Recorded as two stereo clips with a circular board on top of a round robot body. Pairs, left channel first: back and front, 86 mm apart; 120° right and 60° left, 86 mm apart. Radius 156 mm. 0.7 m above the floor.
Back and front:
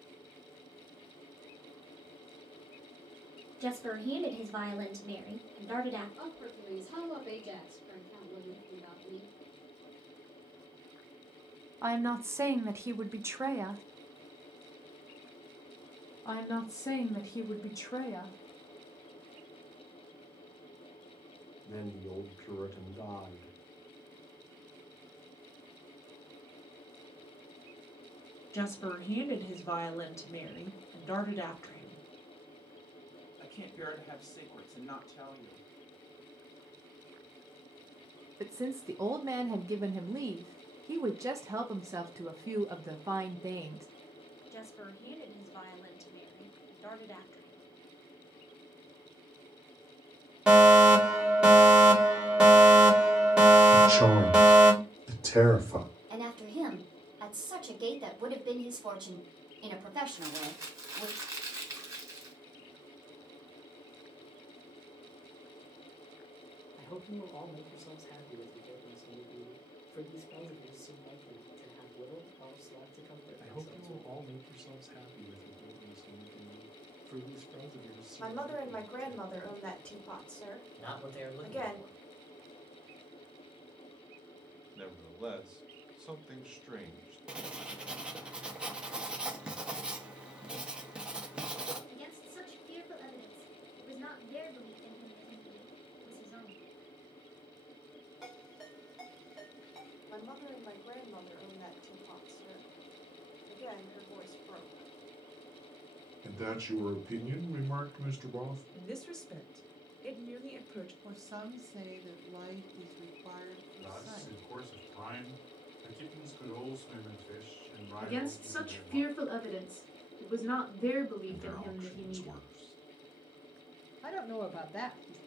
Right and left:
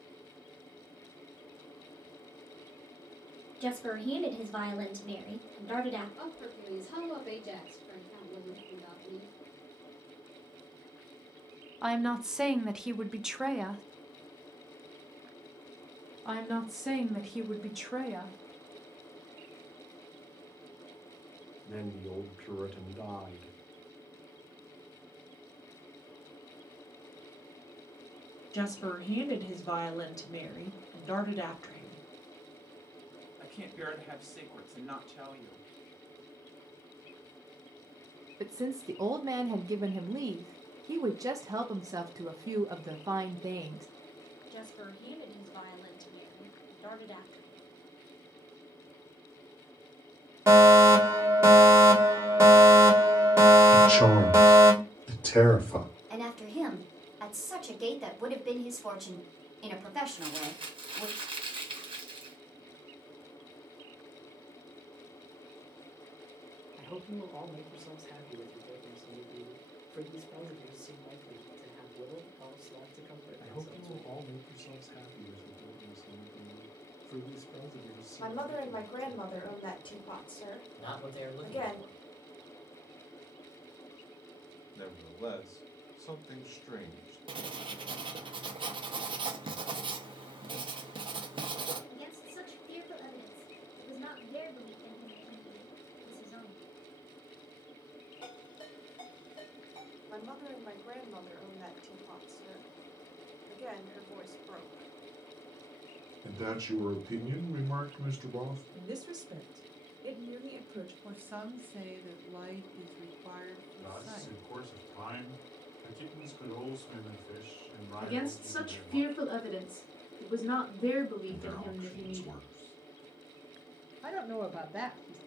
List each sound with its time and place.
3.6 s a woman speaking: 50° right, 2 m
6.2 s a woman speaking: 60° right, 2.5 m
11.8 s a woman speaking: 15° right, 0.6 m
16.2 s a woman speaking: 150° left, 0.7 m
21.6 s a man speaking: 160° left, 1.1 m
28.5 s a woman speaking: 140° right, 1.3 m
33.4 s a woman speaking: 145° left, 1.5 m
38.4 s a woman speaking: 35° left, 0.6 m
44.5 s a woman speaking: 130° right, 0.9 m
50.5 s a fire alarm: 65° left, 1.5 m
53.7 s a man speaking: 50° right, 2.0 m
56.1 s a woman speaking: 30° right, 1.3 m
60.1 s crumpling: 55° left, 1.2 m
66.8 s a man speaking: 140° left, 1.3 m
73.4 s a man speaking: 80° right, 1.1 m
78.2 s a woman speaking: 100° right, 1.4 m
80.8 s a man speaking: 105° right, 1.5 m
84.8 s a man speaking: 80° right, 1.0 m
87.3 s writing: 80° left, 0.6 m
91.9 s a woman speaking: 95° right, 2.5 m
98.2 s a ringtone: 90° right, 1.2 m
100.1 s a woman speaking: 145° left, 1.0 m
106.2 s a man speaking: 35° left, 1.0 m
108.7 s a woman speaking: 95° left, 0.9 m
111.0 s a woman speaking: 5° left, 0.9 m
113.8 s a man speaking: 85° right, 2 m
118.0 s a woman speaking: 105° right, 1.9 m
121.3 s a man speaking: 80° right, 1.1 m
124.0 s a woman speaking: 115° left, 0.7 m